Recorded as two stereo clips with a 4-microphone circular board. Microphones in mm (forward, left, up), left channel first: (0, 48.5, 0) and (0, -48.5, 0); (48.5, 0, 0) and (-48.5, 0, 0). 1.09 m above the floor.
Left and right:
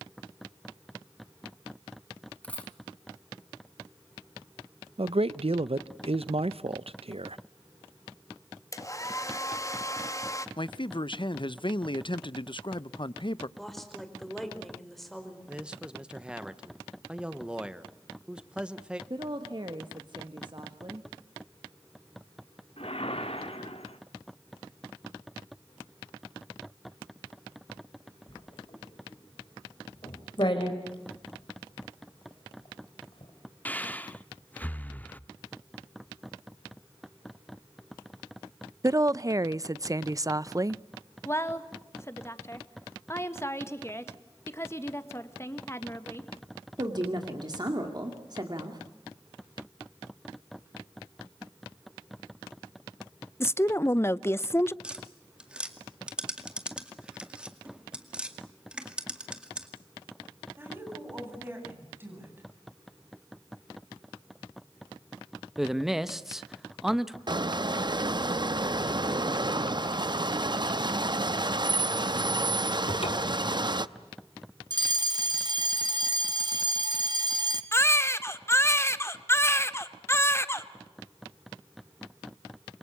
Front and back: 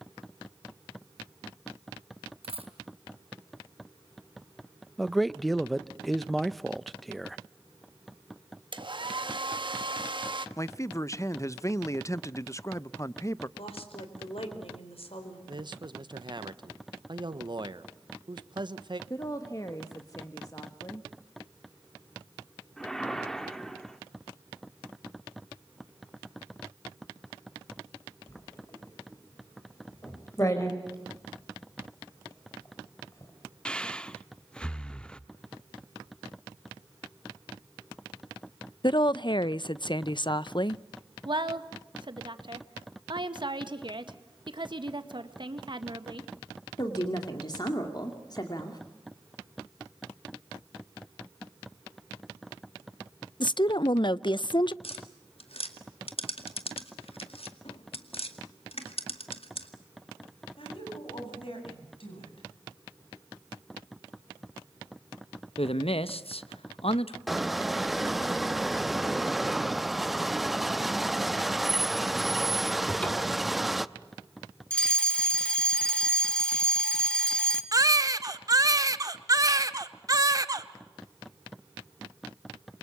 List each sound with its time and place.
2.4 s a dropped coin: 165° left, 4 m
5.0 s a man speaking: 90° right, 0.6 m
8.7 s a hair dryer: 145° left, 1.0 m
10.6 s a man speaking: 55° left, 0.6 m
13.6 s a woman speaking: straight ahead, 4.5 m
15.5 s a man speaking: 170° right, 1.2 m
19.1 s a woman speaking: 55° right, 1.5 m
22.8 s a whoosh: 85° left, 1.7 m
28.3 s writing: 55° left, 4 m
33.6 s breathing: 55° left, 0.6 m
38.8 s a woman speaking: 35° right, 0.5 m
41.2 s a woman speaking: 150° left, 1.7 m
46.8 s a woman speaking: 45° right, 2.5 m
53.4 s a woman speaking: 30° left, 0.5 m
54.8 s tapping: 10° right, 2 m
60.6 s a woman speaking: 25° right, 8 m
65.6 s a man speaking: 5° right, 0.9 m
67.3 s a squeak: 90° right, 0.6 m
72.9 s a cupboard door: 75° left, 3.5 m
74.7 s a fire alarm: 75° right, 1.5 m
77.7 s a baby crying: 145° left, 0.9 m